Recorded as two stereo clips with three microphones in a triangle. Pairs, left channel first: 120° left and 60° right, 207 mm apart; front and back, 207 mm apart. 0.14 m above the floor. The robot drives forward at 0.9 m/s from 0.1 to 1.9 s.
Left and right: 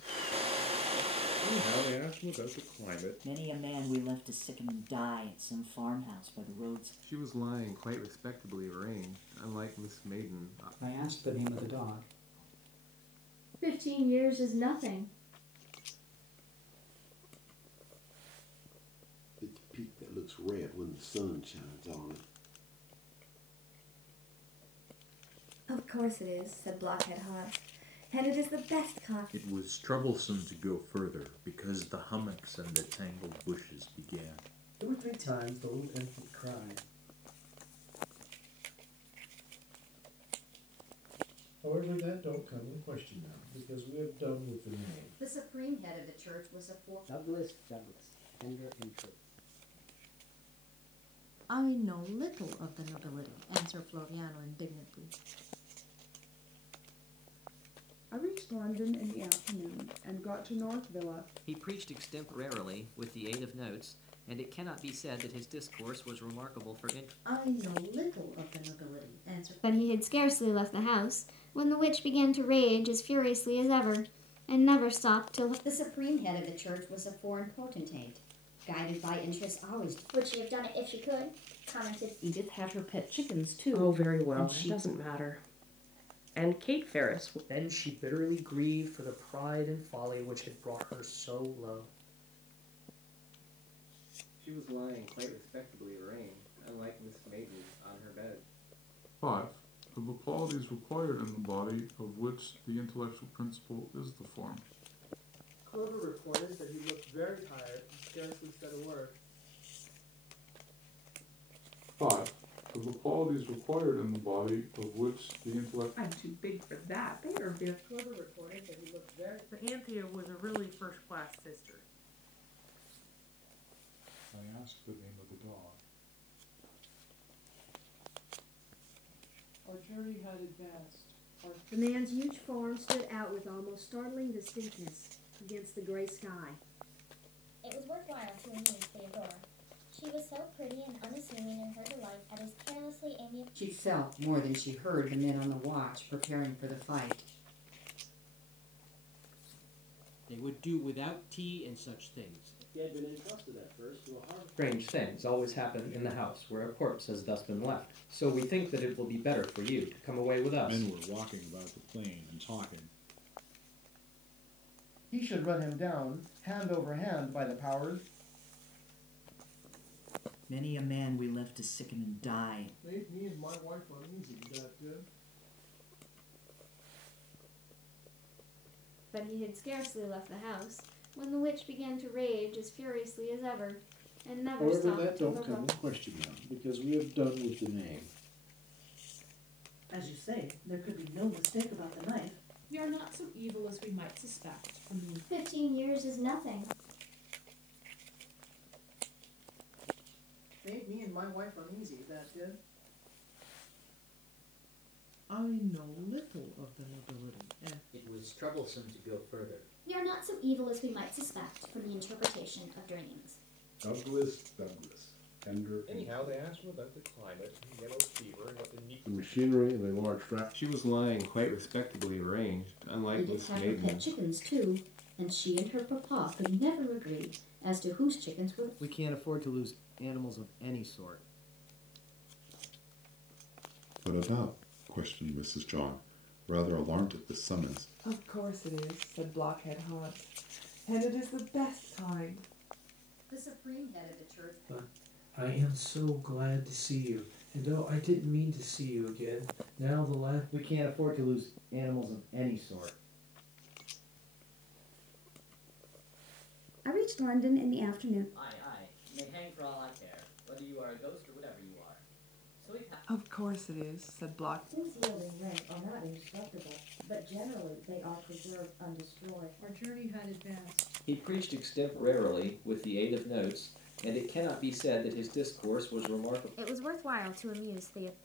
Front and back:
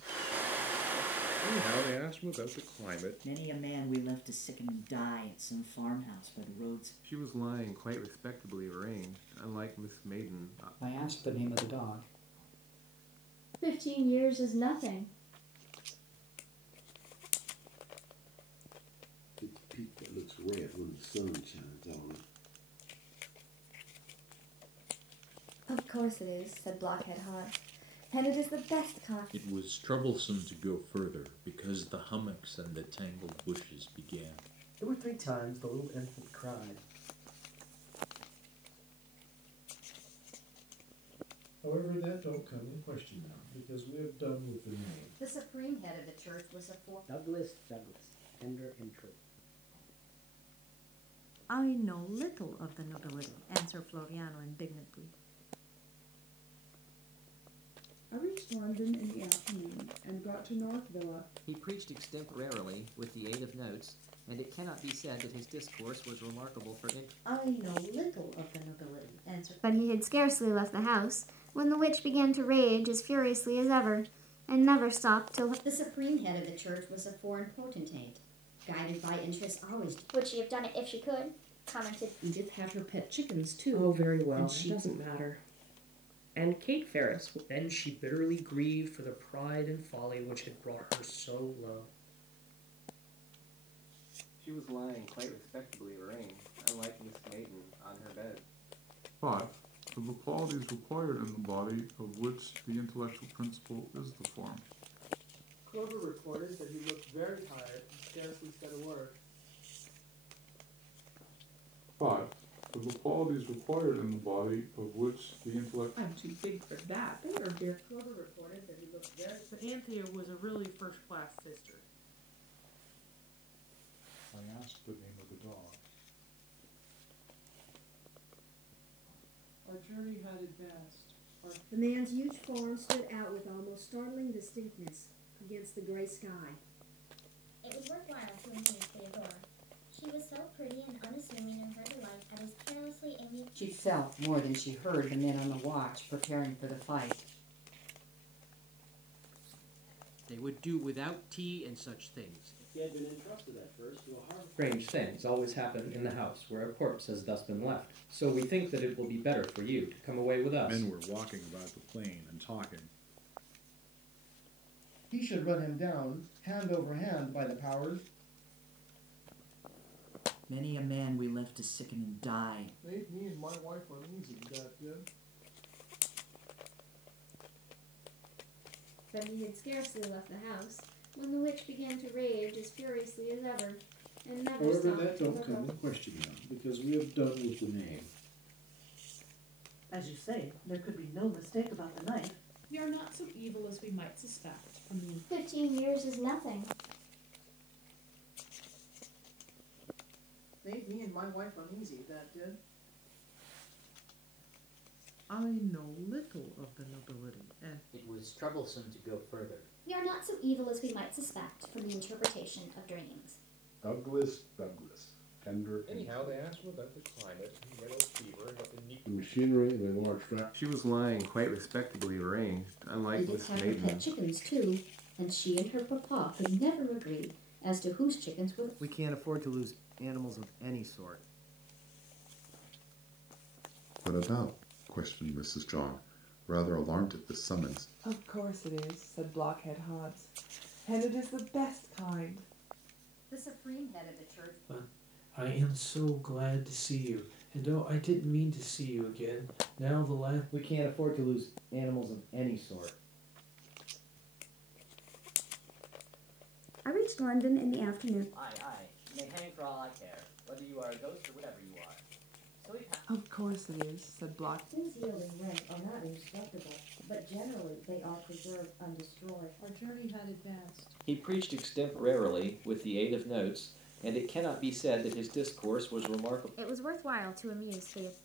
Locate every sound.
1.4 s a man speaking: 75° left, 1.8 m; by 3.1 s 90° left, 1.8 m
3.2 s a man speaking: straight ahead, 2.5 m
7.0 s a man speaking: 110° right, 1.1 m
10.8 s a man speaking: 60° right, 4.5 m
13.6 s a woman speaking: 65° right, 1.9 m
19.4 s a man speaking: 30° left, 3 m
25.7 s a woman speaking: 70° right, 2.5 m
29.3 s a man speaking: 130° right, 1.6 m
34.8 s a man speaking: 85° right, 6.5 m
41.6 s a man speaking: 20° right, 5 m
45.2 s a woman speaking: 55° right, 6 m
47.1 s a man speaking: 85° left, 2.5 m
51.5 s a woman speaking: 60° right, 1.0 m
58.1 s a woman speaking: 35° left, 1.8 m
61.5 s a man speaking: 150° right, 1.3 m
67.2 s a woman speaking: 50° right, 6 m
69.6 s a woman speaking: 115° left, 1.1 m
75.7 s a woman speaking: 160° left, 4 m
80.1 s a woman speaking: 90° right, 4.5 m
82.2 s a woman speaking: 160° right, 3 m
83.7 s a woman speaking: 155° right, 2 m
87.5 s a man speaking: 10° left, 2.5 m
94.4 s a man speaking: 75° right, 7 m
99.2 s a man speaking: 140° left, 1.8 m
105.7 s a woman speaking: 130° left, 5 m
112.0 s a man speaking: 120° right, 4 m
116.0 s a woman speaking: 125° left, 1.9 m
117.8 s a woman speaking: 15° right, 3.5 m
119.5 s a woman speaking: 50° left, 1.9 m
124.3 s a man speaking: 55° right, 5 m
129.7 s a woman speaking: 170° left, 4.5 m
131.7 s a woman speaking: 145° right, 1.7 m
137.6 s a woman speaking: straight ahead, 3.5 m
143.6 s a woman speaking: 55° right, 6 m
150.3 s a man speaking: 95° left, 1.5 m
152.7 s a man speaking: 25° right, 4.5 m
154.6 s a man speaking: 150° left, 3.5 m
160.7 s a man speaking: 105° right, 1.4 m
165.1 s a man speaking: 40° left, 3 m
170.5 s a man speaking: 130° left, 2 m
172.8 s a woman speaking: 105° left, 3.5 m
179.1 s a woman speaking: 25° left, 2.5 m
184.6 s a man speaking: 5° right, 3.5 m
189.9 s a woman speaking: 80° right, 6.5 m
192.7 s a woman speaking: 35° right, 3.5 m
195.3 s a woman speaking: 70° right, 5 m
200.6 s a woman speaking: 35° right, 6 m
205.3 s a woman speaking: 80° right, 1.5 m
207.9 s a man speaking: 70° right, 7 m
209.9 s a woman speaking: 50° right, 4.5 m
213.8 s a man speaking: 75° right, 7.5 m
215.9 s a man speaking: 115° right, 4 m
219.1 s a man speaking: 10° left, 2 m
220.5 s a man speaking: 110° left, 2 m
223.2 s a woman speaking: 45° right, 4.5 m
228.8 s a man speaking: 120° left, 1.1 m
234.1 s a man speaking: 60° right, 1.6 m
238.0 s a woman speaking: 85° left, 3 m
243.3 s a woman speaking: 80° right, 7 m
244.7 s a man speaking: 90° right, 4.5 m
250.5 s a man speaking: 65° right, 3 m
256.9 s a woman speaking: 75° right, 2 m
258.4 s a man speaking: 105° left, 5.5 m
263.1 s a woman speaking: 160° right, 1.1 m
264.7 s a woman speaking: 45° right, 4.5 m
269.6 s a woman speaking: 65° right, 3 m
271.1 s a man speaking: 85° left, 3.5 m
276.6 s a woman speaking: 120° right, 1.1 m